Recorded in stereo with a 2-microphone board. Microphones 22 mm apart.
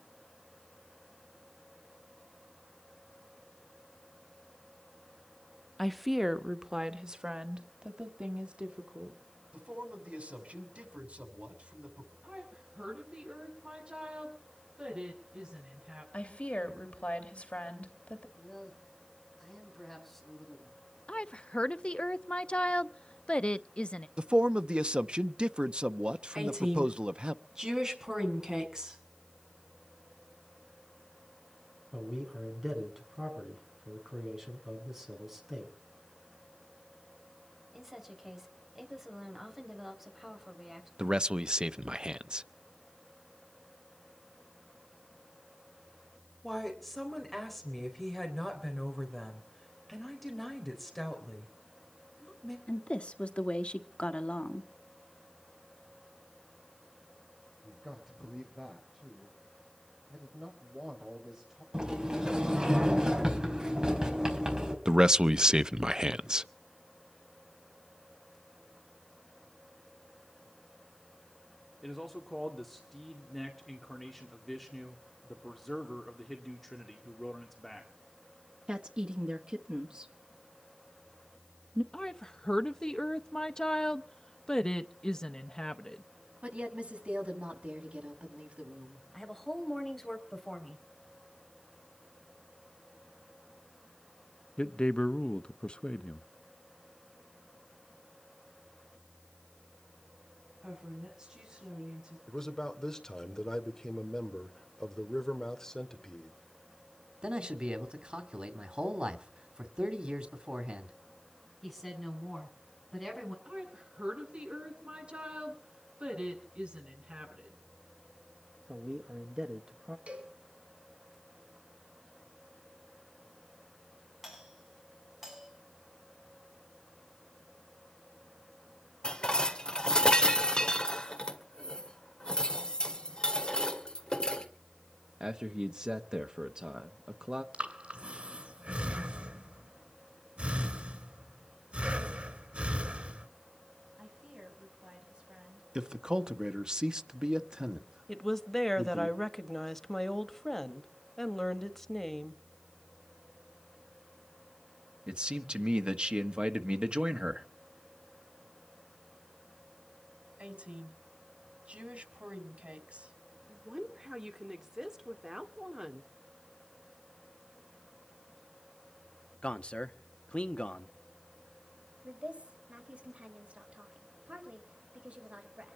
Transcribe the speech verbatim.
I fear, replied his friend, that the thing is difficult. The form of the assumption differed somewhat from the... I've heard of the earth, my child, but it isn't inhabited. I fear, replied his friend, that the... Well, I am perhaps a little... I've heard of the earth, my child, but it isn't. The form of the assumption differed somewhat from eighteen. The proposal of heaven. Jewish Purim cakes. But we are indebted to property for the creation of the civil state. In such a case, Apis alone often develops a powerful reaction. The rest will be safe in my hands. Why, someone asked me if he had not been over them, and I denied it stoutly. And this was the way she got along. You've got to believe that, too. I did not want all this talk. The rest will be safe in my hands. It is also called the steed-necked incarnation of Vishnu, the preserver of the Hindu Trinity, who rode on its back. Cats eating their kittens. I've heard of the earth, my child, but it isn't inhabited. But yet Missus Dale did not dare to get up and leave the room. I have a whole morning's work before me. Get de Berulle to persuade him. It was about this time that I became a member of the Rivermouth Centipede. Then I should be able to calculate my whole life for thirty years beforehand. He said no more, but everyone... I've heard of the earth, my child, but it isn't inhabited. But we are indebted to property. After he had sat there for a time, a clock... If the cultivator ceased to be a tenant. It was there mm-hmm. that I recognized my old friend and learned its name. It seemed to me that she invited me to join her. eighteen. Jewish Purim cakes. I wonder how you can exist without one. Gone, sir. Clean gone. With this, Matthew's companion stopped talking, partly because she was out of breath,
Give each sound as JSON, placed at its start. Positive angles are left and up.
{"t": 5.8, "sound": "a woman speaking", "side_deg": 10, "distance_m": 0.8}
{"t": 9.5, "sound": "a man speaking", "side_deg": -85, "distance_m": 6.0}
{"t": 12.2, "sound": "a woman speaking", "side_deg": -50, "distance_m": 6.0}
{"t": 16.1, "sound": "a woman speaking", "side_deg": 75, "distance_m": 2.5}
{"t": 18.4, "sound": "a man speaking", "side_deg": 0, "distance_m": 7.0}
{"t": 21.1, "sound": "a woman speaking", "side_deg": 50, "distance_m": 0.6}
{"t": 24.2, "sound": "a man speaking", "side_deg": -55, "distance_m": 0.7}
{"t": 26.4, "sound": "a woman speaking", "side_deg": -35, "distance_m": 6.5}
{"t": 31.9, "sound": "a man speaking", "side_deg": -20, "distance_m": 7.5}
{"t": 37.7, "sound": "a woman speaking", "side_deg": -20, "distance_m": 4.0}
{"t": 41.0, "sound": "a man speaking", "side_deg": -40, "distance_m": 0.5}
{"t": 46.4, "sound": "a woman speaking", "side_deg": 0, "distance_m": 4.0}
{"t": 52.7, "sound": "a woman speaking", "side_deg": 60, "distance_m": 1.5}
{"t": 57.6, "sound": "a man speaking", "side_deg": -25, "distance_m": 3.0}
{"t": 61.7, "sound": "a sliding door", "side_deg": -40, "distance_m": 5.0}
{"t": 64.8, "sound": "a man speaking", "side_deg": -35, "distance_m": 0.5}
{"t": 71.8, "sound": "a man speaking", "side_deg": 0, "distance_m": 2.0}
{"t": 78.7, "sound": "a woman speaking", "side_deg": -50, "distance_m": 1.4}
{"t": 81.9, "sound": "a woman speaking", "side_deg": 35, "distance_m": 0.6}
{"t": 86.4, "sound": "a woman speaking", "side_deg": -75, "distance_m": 6.5}
{"t": 89.1, "sound": "a woman speaking", "side_deg": 10, "distance_m": 4.0}
{"t": 94.6, "sound": "a man speaking", "side_deg": 50, "distance_m": 0.6}
{"t": 100.6, "sound": "a woman speaking", "side_deg": -35, "distance_m": 7.0}
{"t": 102.3, "sound": "a man speaking", "side_deg": 20, "distance_m": 2.0}
{"t": 107.2, "sound": "a man speaking", "side_deg": -55, "distance_m": 2.0}
{"t": 111.6, "sound": "a woman speaking", "side_deg": -10, "distance_m": 8.0}
{"t": 113.5, "sound": "a woman speaking", "side_deg": -60, "distance_m": 8.0}
{"t": 118.7, "sound": "a man speaking", "side_deg": -40, "distance_m": 1.1}
{"t": 120.1, "sound": "a cowbell", "side_deg": -70, "distance_m": 4.5}
{"t": 124.2, "sound": "a doorbell", "side_deg": -15, "distance_m": 9.0}
{"t": 129.0, "sound": "dishes clattering", "side_deg": 40, "distance_m": 2.0}
{"t": 135.2, "sound": "a man speaking", "side_deg": -45, "distance_m": 1.0}
{"t": 137.5, "sound": "breathing", "side_deg": -65, "distance_m": 2.5}
{"t": 144.0, "sound": "a woman speaking", "side_deg": -55, "distance_m": 7.0}
{"t": 145.8, "sound": "a man speaking", "side_deg": -35, "distance_m": 1.1}
{"t": 148.1, "sound": "a woman speaking", "side_deg": 15, "distance_m": 1.2}
{"t": 155.1, "sound": "a man speaking", "side_deg": -50, "distance_m": 1.4}
{"t": 160.4, "sound": "a woman speaking", "side_deg": -70, "distance_m": 3.5}
{"t": 163.5, "sound": "a woman speaking", "side_deg": -30, "distance_m": 1.8}
{"t": 169.4, "sound": "a man speaking", "side_deg": 50, "distance_m": 0.9}
{"t": 172.0, "sound": "a woman speaking", "side_deg": -75, "distance_m": 4.0}